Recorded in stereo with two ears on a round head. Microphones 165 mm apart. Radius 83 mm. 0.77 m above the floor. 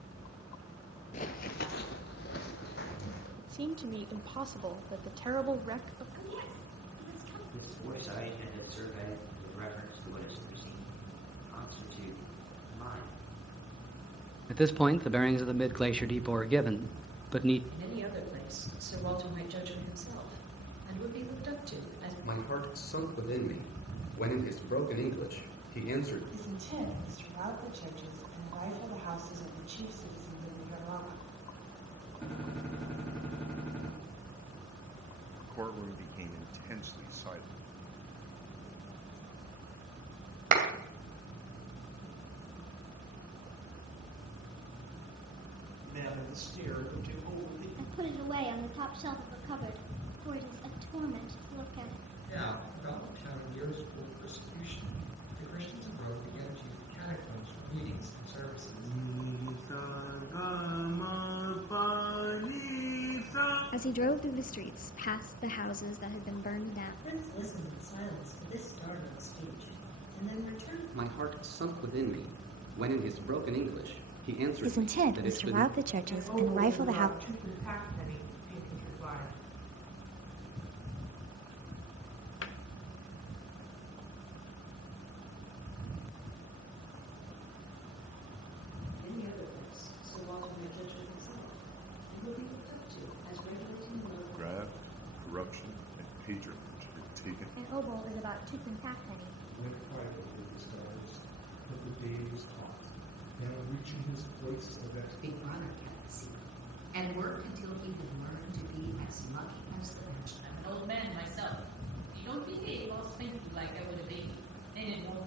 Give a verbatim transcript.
It seemed to me impossible that the terrible wreck of... Yes, this foresight and its survey with reference to what is foreseen constitute mind. At this point, the bearings of the mid-glacier depot are given, but need... Many other places, Sir Walter might judge for himself, and would be looked up to as... My heart sunk within me, when in his broken English, he answered... His intent is to rout the churches and rifle the houses of the chief citizens of the Carolina. The courtroom became intensely silent. Now the stare took over the... I put it away on the top shelf of the cupboard, for it is a torment to look at it. Yeah, about one hundred years before persecution, the Christians of Rome began to use catacombs for meetings and services. As he drove through the streets, past the houses that had been burned down, Prince listened in silence to this startling speech, and then returned. My heart sunk within me, when in his broken English, he answered... His intent was to rout the churches and rifle the house... Corruption and patronage were taken. An obol is about two and halfpenny. When Philo with the stars of the days taught, now reaching his place of that the honor kept the secret, and worked until he had learned to be as lucky as the best. I'm an old man myself. You don't think it all spent you like I would a baby. Then it won't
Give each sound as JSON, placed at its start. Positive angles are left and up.
{"t": 1.1, "sound": "running footsteps", "side_deg": 40, "distance_m": 0.9}
{"t": 3.4, "sound": "a woman speaking", "side_deg": -25, "distance_m": 1.1}
{"t": 6.1, "sound": "a woman speaking", "side_deg": -70, "distance_m": 4.5}
{"t": 7.5, "sound": "a man speaking", "side_deg": 10, "distance_m": 8.5}
{"t": 14.5, "sound": "a man speaking", "side_deg": 5, "distance_m": 0.7}
{"t": 17.7, "sound": "a woman speaking", "side_deg": -60, "distance_m": 4.0}
{"t": 22.2, "sound": "a man speaking", "side_deg": 55, "distance_m": 3.0}
{"t": 26.3, "sound": "a woman speaking", "side_deg": -35, "distance_m": 6.0}
{"t": 32.2, "sound": "a gunshot", "side_deg": 5, "distance_m": 9.5}
{"t": 35.4, "sound": "a man speaking", "side_deg": -15, "distance_m": 1.2}
{"t": 40.5, "sound": "a clap", "side_deg": -45, "distance_m": 3.0}
{"t": 45.9, "sound": "a man speaking", "side_deg": -45, "distance_m": 7.5}
{"t": 47.8, "sound": "a woman speaking", "side_deg": -25, "distance_m": 2.5}
{"t": 52.3, "sound": "a man speaking", "side_deg": 65, "distance_m": 9.0}
{"t": 58.8, "sound": "singing", "side_deg": 20, "distance_m": 2.5}
{"t": 63.7, "sound": "a woman speaking", "side_deg": 45, "distance_m": 0.9}
{"t": 67.0, "sound": "a woman speaking", "side_deg": 40, "distance_m": 4.5}
{"t": 70.9, "sound": "a man speaking", "side_deg": -65, "distance_m": 2.0}
{"t": 74.6, "sound": "a woman speaking", "side_deg": -45, "distance_m": 0.8}
{"t": 76.1, "sound": "a woman speaking", "side_deg": 5, "distance_m": 6.0}
{"t": 82.4, "sound": "a cupboard door", "side_deg": 75, "distance_m": 1.0}
{"t": 88.9, "sound": "a woman speaking", "side_deg": 25, "distance_m": 8.5}
{"t": 94.4, "sound": "a man speaking", "side_deg": -15, "distance_m": 1.4}
{"t": 97.6, "sound": "a woman speaking", "side_deg": -20, "distance_m": 1.4}
{"t": 99.5, "sound": "a man speaking", "side_deg": 30, "distance_m": 9.0}
{"t": 105.2, "sound": "a woman speaking", "side_deg": -55, "distance_m": 6.5}
{"t": 110.4, "sound": "a woman speaking", "side_deg": -45, "distance_m": 5.0}